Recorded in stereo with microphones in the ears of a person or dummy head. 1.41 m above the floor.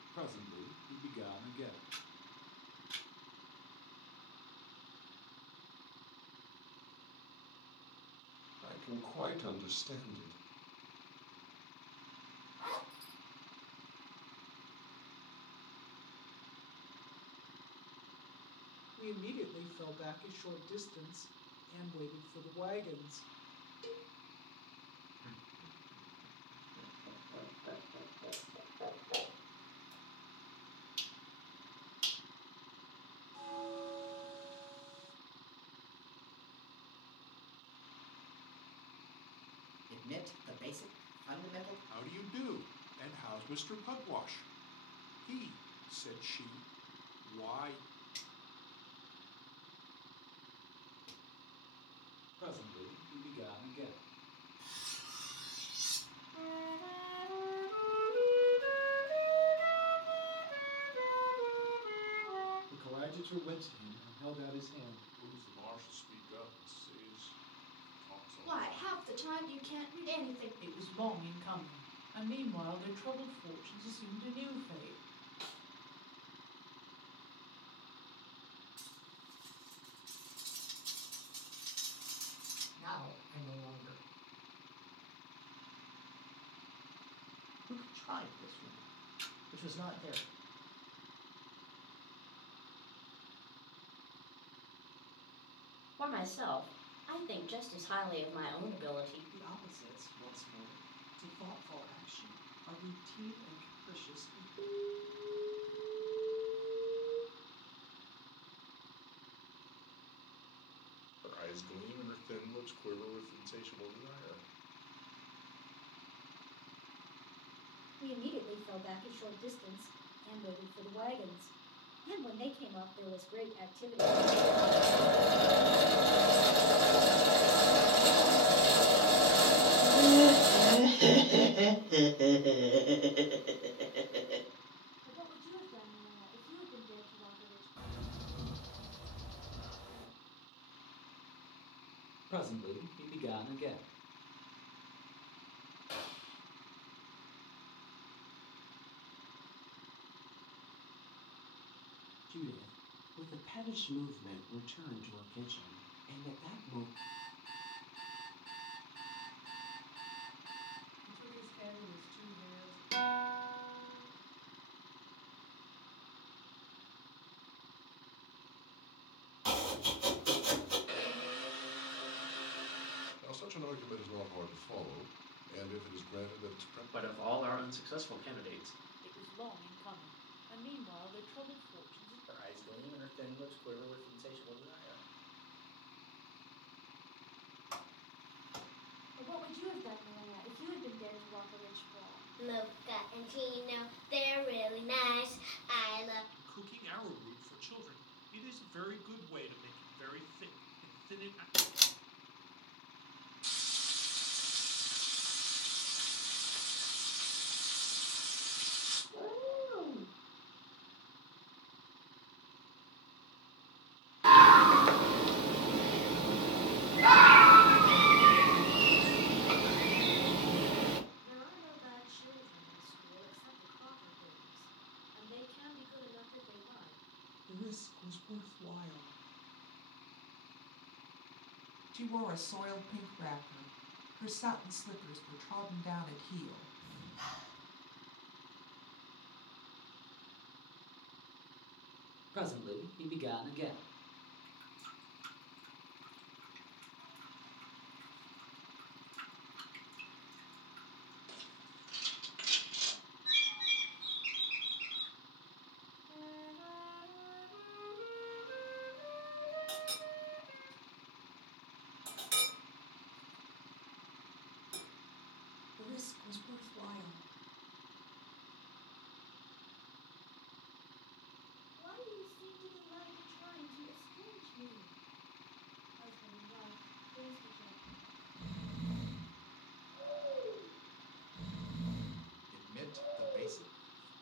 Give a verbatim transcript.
Presently he began again. I can quite understand it. We immediately fell back a short distance and waited for the wagons. Admit the basic, fundamental... How do you do? And how's Mister Pugwash? He, said she. Why? Presently, he began again. The coadjutor went to him and held out his hand. Who's the marshal speak up and says... Why, half the time you can't read anything. It was long in coming, and meanwhile their troubled fortunes assumed a new fate. Now I no longer. Who contrived this room, which was not there? For myself, I think just as highly of my own ability. The opposites, once more, to thoughtful action, are routine and capricious people. Her eyes gleam and her thin lips quiver with insatiable desire. We immediately fell back a short distance and waited for the wagons. And when they came up, there was great activity. What would you have done, Milena, if you had been dead to Rokovich? Presently, he began again. Judith, with a pettish movement, returned to her kitchen, and at that moment... He took his head in his two hands. Now, such an argument is not hard to follow, and if it is granted that it's... But of all our unsuccessful candidates... It was long in coming, and meanwhile their troubled fortunes... Her eyes gleam and her thin lips quiver with insatiable desire. But what would you have done, Milena, if you had been dead to Rokovich Brawl? Mocha and Tino, they're really nice. I love cooking arrowroot for children. It is a very good way to make it very thick and thin it out. She wore a soiled pink wrapper. Her satin slippers were trodden down at heel. Presently, he began again. The risk was worthwhile. Why do you seem to be like trying to estrange me? Husband and wife, please reject. Admit the basic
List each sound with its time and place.
0.1 s a man speaking: 55° left (ahead or behind), 0.5 m
1.9 s a camera shutter: 60° right (ahead or behind), 2 m
8.6 s a man speaking: 20° right (ahead or behind), 0.7 m
12.6 s a zipper: 5° left (ahead or behind), 0.9 m
19.0 s a woman speaking: 75° left (ahead or behind), 0.6 m
23.8 s a cowbell: 45° right (ahead or behind), 0.7 m
25.2 s laughter: 55° right (ahead or behind), 0.8 m
28.3 s a finger snap: 80° right, 1.6 m
33.3 s a bell: 75° right (ahead or behind), 1.9 m
39.9 s a man speaking: 55° right (ahead or behind), 1.9 m
41.9 s a man speaking: 55° left (ahead or behind), 0.5 m
48.1 s a finger snap: 25° left (ahead or behind), 0.9 m
52.4 s a man speaking: 80° right, 1.5 m
54.6 s cutlery clinking: 55° right (ahead or behind), 0.9 m
56.3 s a flute: 65° right (ahead or behind), 1.4 m
62.7 s a man speaking: 30° right (ahead or behind), 0.7 m
65.2 s a man speaking: 80° right, 1.3 m
68.5 s a woman speaking: 75° right (ahead or behind), 0.8 m
70.6 s a woman speaking: 70° right (ahead or behind), 1.5 m
75.4 s a snare drum: 40° right (ahead or behind), 0.7 m
78.8 s cutlery clinking: 50° right (ahead or behind), 1.4 m
82.8 s a man speaking: 85° right, 2 m
87.7 s a man speaking: 20° right (ahead or behind), 0.7 m
89.2 s a camera shutter: 55° right (ahead or behind), 2 m
96.0 s a woman speaking: 50° right (ahead or behind), 0.9 m
99.3 s a man speaking: 65° right (ahead or behind), 1.6 m
104.6 s an alarm: 50° right (ahead or behind), 0.7 m
111.2 s a man speaking: 45° left (ahead or behind), 0.5 m
118.0 s a woman speaking: 80° right, 1.2 m
124.0 s a drill: 80° right, 1.8 m
129.8 s laughter: 85° right, 1.2 m
135.1 s a woman speaking: 20° right (ahead or behind), 0.6 m
137.8 s a bird: 50° right (ahead or behind), 1.2 m
142.3 s a man speaking: 35° left (ahead or behind), 0.6 m
145.9 s a gunshot: 40° left (ahead or behind), 0.7 m
152.3 s a woman speaking: 30° left (ahead or behind), 0.6 m
156.9 s an alarm clock: 55° right (ahead or behind), 1.6 m
161.1 s a woman speaking: 75° right (ahead or behind), 1.8 m
162.9 s a guitar: 45° right (ahead or behind), 0.7 m
169.4 s chopping: 70° right (ahead or behind), 1.3 m
170.9 s a blender: 65° right (ahead or behind), 2.0 m
173.2 s a man speaking: 60° left (ahead or behind), 0.6 m
176.9 s a man speaking: 60° right (ahead or behind), 0.7 m
179.0 s a woman speaking: 15° left (ahead or behind), 0.5 m
182.3 s a man speaking: 80° right, 1.5 m
187.7 s a clap: 85° right, 1.8 m
189.2 s a woman speaking: 20° right (ahead or behind), 0.9 m
192.4 s singing: 35° right (ahead or behind), 1.3 m
196.3 s a man speaking: 75° right (ahead or behind), 0.6 m
201.5 s a camera shutter: centre (ahead or behind), 0.6 m
203.4 s frying: 65° right (ahead or behind), 1.2 m
209.1 s a cat meowing: 45° right (ahead or behind), 0.9 m
214.2 s a scream: 30° right (ahead or behind), 0.6 m
221.2 s a woman speaking: 85° right, 1.8 m
227.5 s a woman speaking: 65° right (ahead or behind), 0.6 m
231.9 s a woman speaking: 65° left (ahead or behind), 0.9 m
236.8 s breathing: 50° right (ahead or behind), 1.5 m
242.3 s a man speaking: 55° right (ahead or behind), 0.7 m
244.4 s a running tap: 50° right (ahead or behind), 1.7 m
251.3 s a rattle: 70° right (ahead or behind), 1.6 m
253.2 s a bird: 35° right (ahead or behind), 0.6 m
256.1 s a flute: 60° right (ahead or behind), 1.1 m
259.7 s a clink: 80° right, 1.8 m
265.8 s a woman speaking: 60° right (ahead or behind), 1.5 m
271.8 s a woman speaking: 15° left (ahead or behind), 0.9 m
277.8 s snoring: 60° right (ahead or behind), 2.0 m
282.5 s a man speaking: 50° right (ahead or behind), 1.0 m